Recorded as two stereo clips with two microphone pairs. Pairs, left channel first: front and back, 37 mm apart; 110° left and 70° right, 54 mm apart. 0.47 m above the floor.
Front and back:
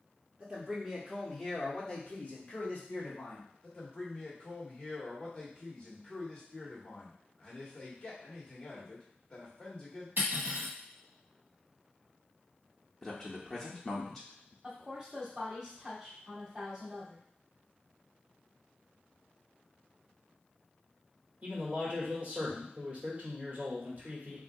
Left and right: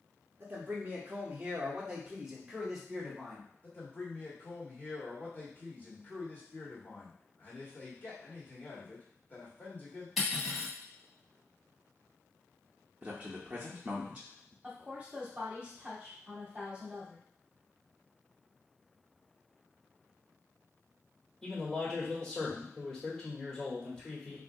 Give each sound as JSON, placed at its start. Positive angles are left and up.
{"t": 0.4, "sound": "a man speaking", "azimuth_deg": -115, "distance_m": 0.9}
{"t": 3.6, "sound": "a man speaking", "azimuth_deg": 60, "distance_m": 1.4}
{"t": 10.2, "sound": "cutlery clinking", "azimuth_deg": -165, "distance_m": 1.1}
{"t": 13.0, "sound": "a man speaking", "azimuth_deg": -60, "distance_m": 0.7}
{"t": 14.6, "sound": "a woman speaking", "azimuth_deg": -125, "distance_m": 1.3}
{"t": 21.4, "sound": "a man speaking", "azimuth_deg": 175, "distance_m": 1.3}